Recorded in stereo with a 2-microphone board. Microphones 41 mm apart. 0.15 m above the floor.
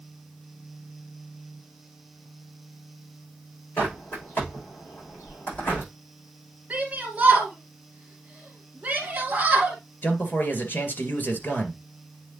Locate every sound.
3.8 s a bird: 40° left (ahead or behind), 7.5 m
6.7 s a shout: 40° right (ahead or behind), 2.5 m
10.0 s a man speaking: 50° left (ahead or behind), 2.5 m